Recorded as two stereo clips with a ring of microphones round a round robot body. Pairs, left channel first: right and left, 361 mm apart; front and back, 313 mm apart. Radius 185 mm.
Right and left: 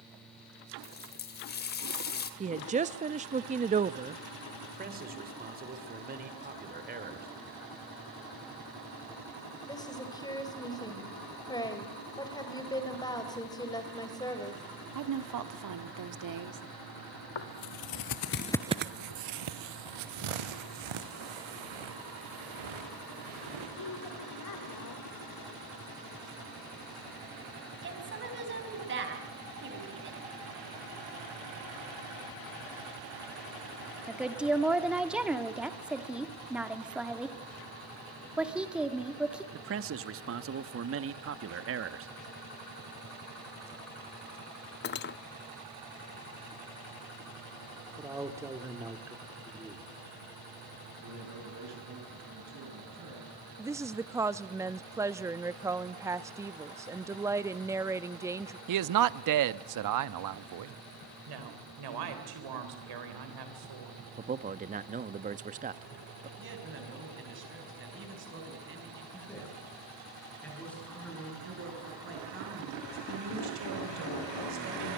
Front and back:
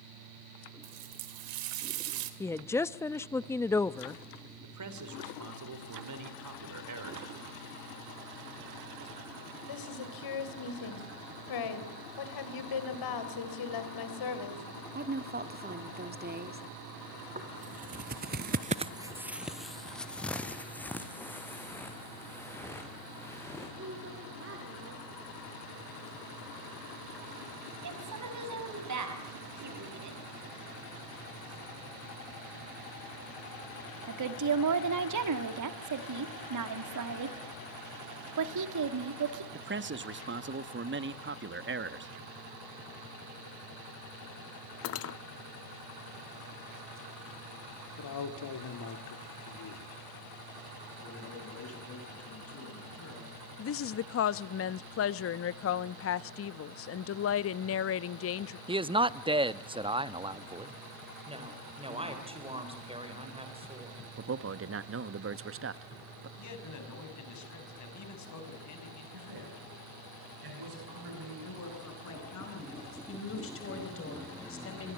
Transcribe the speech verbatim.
He had just finished looking it over. The press is responsible for many popular errors. This is a curious meeting. Pray, what have you been about since you left my service? I've no fault to find with those days. A good deal more than I generally get, said he, nodding slyly. What he gave me will keep... The press is responsible for many popular errors. Could I tell him my This is the cause of men's pleasure in recalling past evils, and delight in narrating danger. He is not dead, said I in a loud voice. No, no, I have two arms, Perry, and I have a sword. Popopo did not know the birds were stuffed. But he had been annoyed and distressed, and even spoken of Indian prayer. And there was a corner when he grew up for play. How he moved toward the door, standing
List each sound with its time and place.
0.8 s a running tap: 155° right, 1.9 m
2.4 s a woman speaking: 65° left, 0.6 m
4.6 s a man speaking: 155° left, 3 m
9.7 s a woman speaking: 10° right, 3.5 m
14.9 s a woman speaking: 120° left, 1.7 m
17.4 s footsteps: 110° right, 1.8 m; by 23.7 s 80° left, 6.5 m
23.8 s a woman speaking: 125° right, 2.5 m
27.8 s a woman speaking: 150° left, 5 m
34.1 s a woman speaking: 175° left, 1.7 m
39.5 s a man speaking: 135° left, 0.9 m
44.8 s cutlery clinking: 35° right, 0.6 m
48.0 s a man speaking: 10° left, 2 m
51.0 s a man speaking: 45° left, 10 m
53.6 s a woman speaking: 10° left, 0.6 m
58.7 s a man speaking: 110° left, 0.7 m
61.3 s a woman speaking: 110° left, 3.5 m
64.2 s a man speaking: 150° left, 0.7 m
66.4 s a man speaking: 30° left, 5.5 m
69.1 s a man speaking: 175° right, 10 m
71.4 s a woman speaking: 35° left, 9 m
73.1 s a woman speaking: 45° left, 4.5 m